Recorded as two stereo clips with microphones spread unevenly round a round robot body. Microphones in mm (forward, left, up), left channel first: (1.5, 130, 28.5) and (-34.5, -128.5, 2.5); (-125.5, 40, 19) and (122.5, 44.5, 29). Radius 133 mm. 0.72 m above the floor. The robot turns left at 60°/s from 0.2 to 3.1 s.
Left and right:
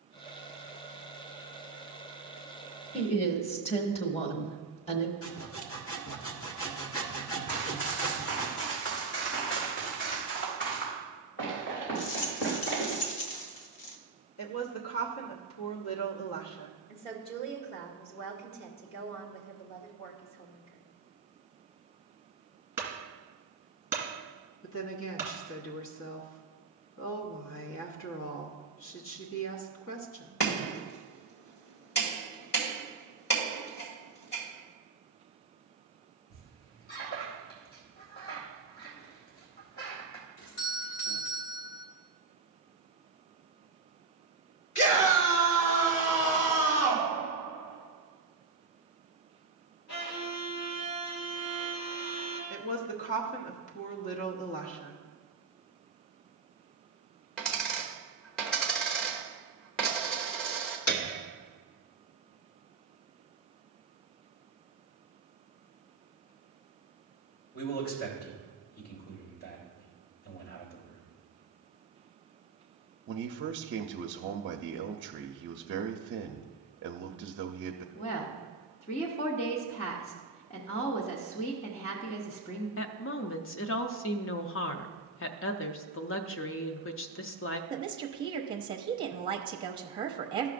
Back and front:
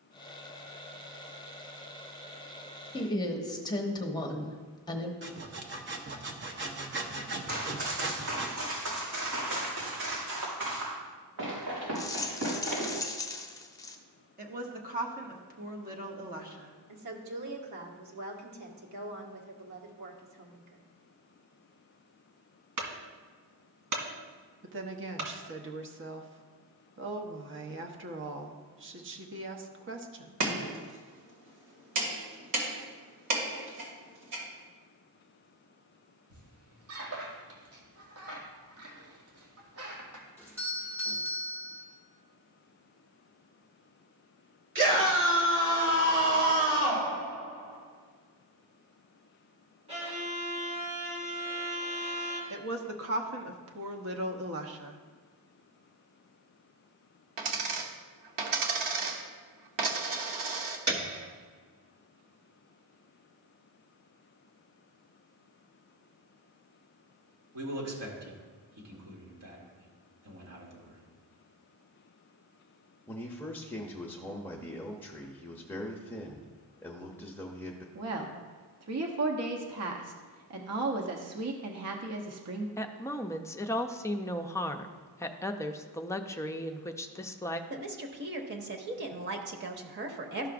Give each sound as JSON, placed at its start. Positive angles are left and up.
{"t": 2.9, "sound": "a woman speaking", "azimuth_deg": 140, "distance_m": 1.0}
{"t": 5.2, "sound": "sawing", "azimuth_deg": 45, "distance_m": 0.9}
{"t": 7.5, "sound": "running footsteps", "azimuth_deg": 30, "distance_m": 2.5}
{"t": 11.9, "sound": "a rattle", "azimuth_deg": 105, "distance_m": 0.8}
{"t": 14.4, "sound": "a woman speaking", "azimuth_deg": 55, "distance_m": 1.3}
{"t": 16.9, "sound": "a woman speaking", "azimuth_deg": 10, "distance_m": 1.5}
{"t": 22.8, "sound": "a clunk", "azimuth_deg": -15, "distance_m": 2.0}
{"t": 24.6, "sound": "a woman speaking", "azimuth_deg": 40, "distance_m": 1.0}
{"t": 30.4, "sound": "chopping", "azimuth_deg": 25, "distance_m": 2.5}
{"t": 36.3, "sound": "a squeak", "azimuth_deg": 25, "distance_m": 1.9}
{"t": 40.4, "sound": "a doorbell", "azimuth_deg": 80, "distance_m": 3.5}
{"t": 44.8, "sound": "a scream", "azimuth_deg": 45, "distance_m": 3.5}
{"t": 49.9, "sound": "a violin", "azimuth_deg": 65, "distance_m": 2.5}
{"t": 52.5, "sound": "a woman speaking", "azimuth_deg": 20, "distance_m": 0.9}
{"t": 57.4, "sound": "a dropped coin", "azimuth_deg": -5, "distance_m": 1.0}
{"t": 60.9, "sound": "a piano", "azimuth_deg": 45, "distance_m": 1.7}
{"t": 67.5, "sound": "a man speaking", "azimuth_deg": 25, "distance_m": 2.0}
{"t": 73.1, "sound": "a man speaking", "azimuth_deg": -100, "distance_m": 0.6}
{"t": 78.0, "sound": "a woman speaking", "azimuth_deg": 15, "distance_m": 0.8}
{"t": 82.8, "sound": "a woman speaking", "azimuth_deg": 110, "distance_m": 0.5}
{"t": 87.7, "sound": "a woman speaking", "azimuth_deg": -35, "distance_m": 0.9}